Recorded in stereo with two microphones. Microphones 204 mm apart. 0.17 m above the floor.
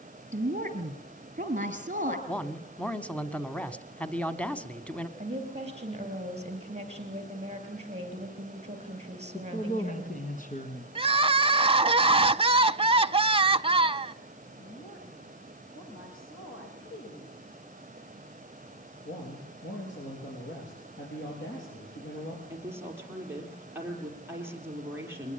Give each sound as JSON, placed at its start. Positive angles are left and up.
{"t": 0.3, "sound": "a woman speaking", "side_deg": -40, "distance_m": 3.0}
{"t": 2.3, "sound": "a man speaking", "side_deg": 5, "distance_m": 1.1}
{"t": 5.2, "sound": "a woman speaking", "side_deg": -30, "distance_m": 4.0}
{"t": 9.3, "sound": "a man speaking", "side_deg": 40, "distance_m": 1.6}
{"t": 10.9, "sound": "crying", "side_deg": -25, "distance_m": 0.5}
{"t": 14.6, "sound": "a woman speaking", "side_deg": 75, "distance_m": 9.5}
{"t": 19.1, "sound": "a man speaking", "side_deg": 70, "distance_m": 5.0}
{"t": 22.5, "sound": "a woman speaking", "side_deg": -10, "distance_m": 5.0}